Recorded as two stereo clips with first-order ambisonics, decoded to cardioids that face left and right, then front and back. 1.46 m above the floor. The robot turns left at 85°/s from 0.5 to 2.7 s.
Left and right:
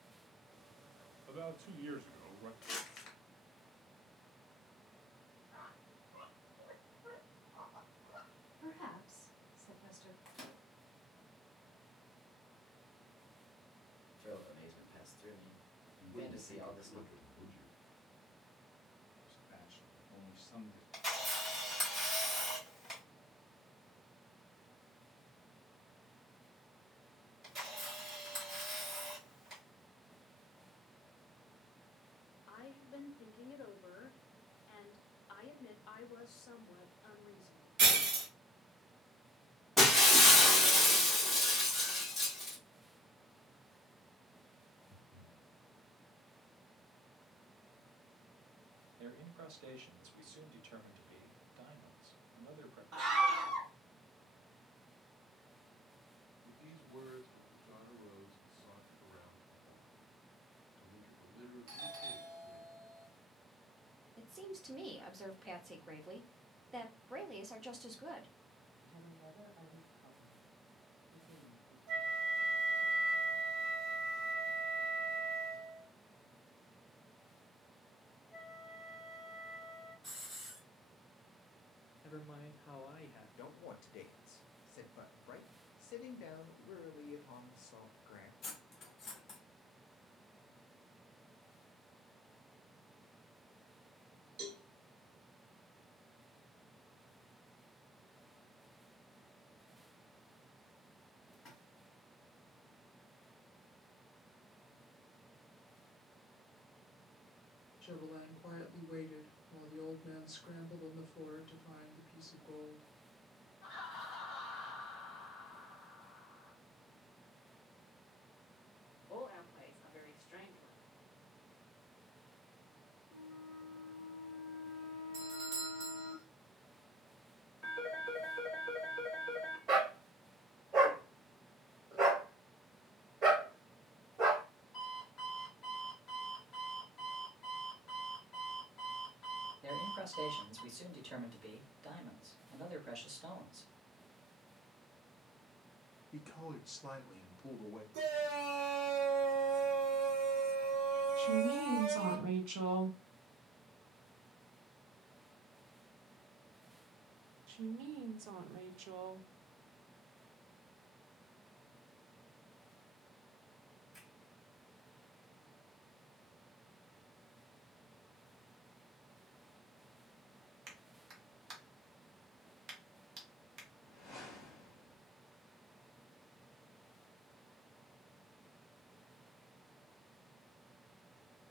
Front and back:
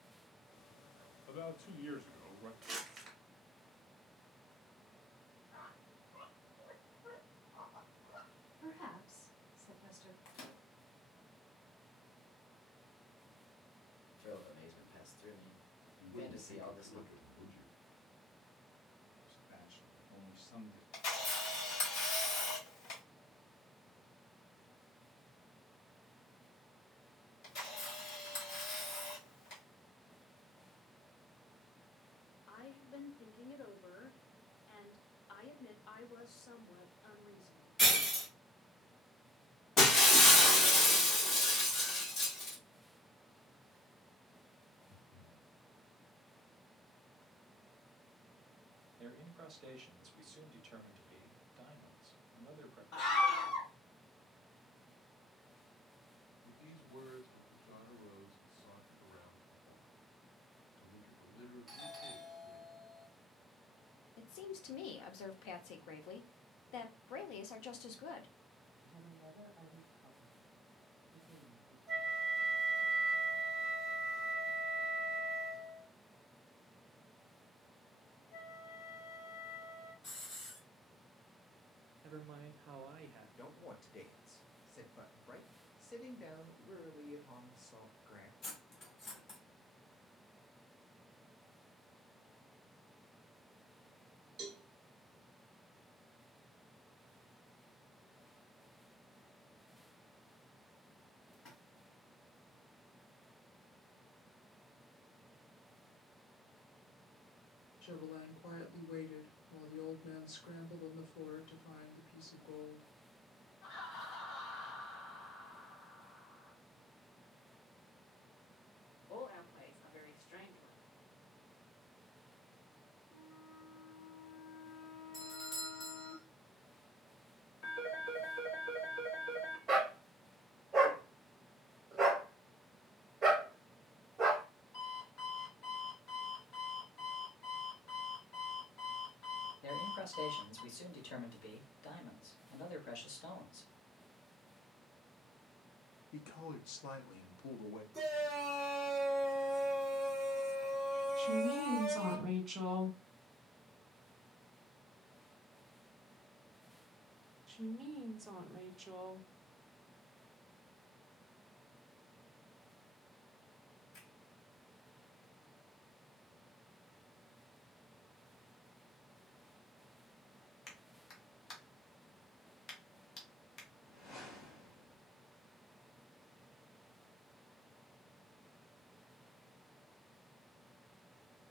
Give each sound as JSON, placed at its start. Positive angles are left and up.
{"t": 1.3, "sound": "a man speaking", "azimuth_deg": -15, "distance_m": 0.5}
{"t": 2.6, "sound": "crumpling", "azimuth_deg": 120, "distance_m": 0.9}
{"t": 5.5, "sound": "a squeak", "azimuth_deg": -20, "distance_m": 2.0}
{"t": 8.6, "sound": "a woman speaking", "azimuth_deg": -35, "distance_m": 1.5}
{"t": 10.2, "sound": "a microwave", "azimuth_deg": 0, "distance_m": 0.8}
{"t": 14.2, "sound": "a man speaking", "azimuth_deg": 5, "distance_m": 1.5}
{"t": 16.0, "sound": "a man speaking", "azimuth_deg": 30, "distance_m": 1.5}
{"t": 19.2, "sound": "a man speaking", "azimuth_deg": 25, "distance_m": 1.6}
{"t": 20.9, "sound": "a camera shutter", "azimuth_deg": -5, "distance_m": 1.6}
{"t": 27.4, "sound": "a camera shutter", "azimuth_deg": -20, "distance_m": 1.6}
{"t": 32.5, "sound": "a woman speaking", "azimuth_deg": 50, "distance_m": 0.7}
{"t": 37.8, "sound": "breaking glass", "azimuth_deg": -75, "distance_m": 1.1}
{"t": 39.8, "sound": "breaking glass", "azimuth_deg": 10, "distance_m": 1.1}
{"t": 44.9, "sound": "breathing", "azimuth_deg": -25, "distance_m": 1.8}
{"t": 49.0, "sound": "a man speaking", "azimuth_deg": -110, "distance_m": 0.8}
{"t": 52.9, "sound": "a scream", "azimuth_deg": -40, "distance_m": 1.0}
{"t": 56.4, "sound": "a man speaking", "azimuth_deg": 10, "distance_m": 1.5}
{"t": 61.7, "sound": "a doorbell", "azimuth_deg": -95, "distance_m": 0.9}
{"t": 64.2, "sound": "a woman speaking", "azimuth_deg": -15, "distance_m": 0.6}
{"t": 68.8, "sound": "a woman speaking", "azimuth_deg": -75, "distance_m": 1.1}
{"t": 71.9, "sound": "a flute", "azimuth_deg": -100, "distance_m": 0.6}
{"t": 78.3, "sound": "a flute", "azimuth_deg": 10, "distance_m": 0.5}
{"t": 80.0, "sound": "a hiss", "azimuth_deg": -15, "distance_m": 1.8}
{"t": 82.0, "sound": "a man speaking", "azimuth_deg": 155, "distance_m": 0.5}
{"t": 83.4, "sound": "a man speaking", "azimuth_deg": 70, "distance_m": 0.5}
{"t": 88.4, "sound": "cutlery clinking", "azimuth_deg": 45, "distance_m": 0.7}
{"t": 94.4, "sound": "a cowbell", "azimuth_deg": -120, "distance_m": 0.7}
{"t": 101.3, "sound": "a splash", "azimuth_deg": 40, "distance_m": 1.6}
{"t": 107.8, "sound": "a woman speaking", "azimuth_deg": 15, "distance_m": 1.4}
{"t": 113.6, "sound": "laughter", "azimuth_deg": 40, "distance_m": 1.2}
{"t": 119.1, "sound": "a woman speaking", "azimuth_deg": 20, "distance_m": 1.2}
{"t": 123.1, "sound": "a flute", "azimuth_deg": 65, "distance_m": 0.8}
{"t": 125.1, "sound": "a doorbell", "azimuth_deg": -75, "distance_m": 1.1}
{"t": 127.6, "sound": "a phone ringing", "azimuth_deg": -10, "distance_m": 1.3}
{"t": 129.7, "sound": "a dog barking", "azimuth_deg": -120, "distance_m": 0.9}
{"t": 134.7, "sound": "an alarm clock", "azimuth_deg": 30, "distance_m": 1.5}
{"t": 139.6, "sound": "a man speaking", "azimuth_deg": -25, "distance_m": 1.1}
{"t": 146.1, "sound": "a man speaking", "azimuth_deg": 5, "distance_m": 0.6}
{"t": 147.9, "sound": "a shout", "azimuth_deg": -85, "distance_m": 1.0}
{"t": 151.2, "sound": "a woman speaking", "azimuth_deg": -105, "distance_m": 1.2}
{"t": 157.5, "sound": "a woman speaking", "azimuth_deg": -100, "distance_m": 0.5}
{"t": 163.9, "sound": "a finger snap", "azimuth_deg": -10, "distance_m": 1.5}
{"t": 170.7, "sound": "a clap", "azimuth_deg": -45, "distance_m": 0.6}
{"t": 173.8, "sound": "a whoosh", "azimuth_deg": 25, "distance_m": 1.1}